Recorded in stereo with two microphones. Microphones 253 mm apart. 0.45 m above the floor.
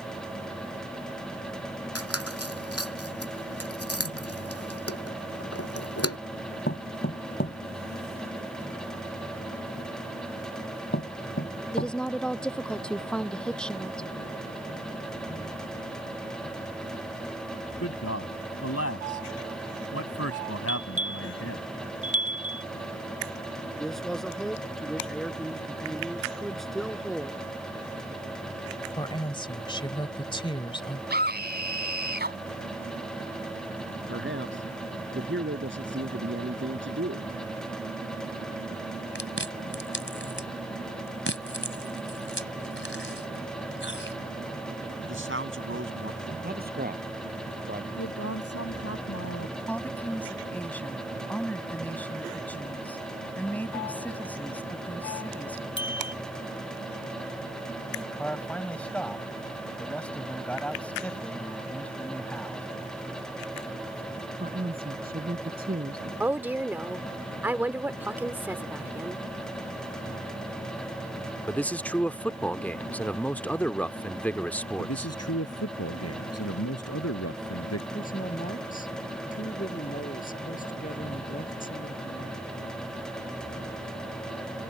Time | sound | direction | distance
1.9 | a squeak | 65° left (ahead or behind) | ?
6.7 | knocking | 45° left (ahead or behind) | ?
11.7 | a woman speaking | 5° left (ahead or behind) | ?
17.8 | a man speaking | 70° left (ahead or behind) | ?
20.7 | a bell | 60° right (ahead or behind) | ?
23.8 | a man speaking | centre (ahead or behind) | ?
29.0 | a woman speaking | 20° left (ahead or behind) | ?
31.1 | a scream | 40° right (ahead or behind) | ?
34.1 | a man speaking | 50° right (ahead or behind) | ?
39.1 | chewing | 50° left (ahead or behind) | ?
45.1 | a man speaking | 55° right (ahead or behind) | ?
46.4 | a man speaking | 35° right (ahead or behind) | ?
48.0 | a woman speaking | 65° left (ahead or behind) | ?
49.7 | a woman speaking | 5° left (ahead or behind) | ?
55.8 | a bell | 50° left (ahead or behind) | ?
57.9 | a man speaking | 5° left (ahead or behind) | ?
64.4 | a woman speaking | 35° right (ahead or behind) | ?
66.2 | a woman speaking | 5° right (ahead or behind) | ?
71.5 | a man speaking | 5° left (ahead or behind) | ?
74.8 | a man speaking | 75° left (ahead or behind) | ?
77.9 | a woman speaking | 30° left (ahead or behind) | ?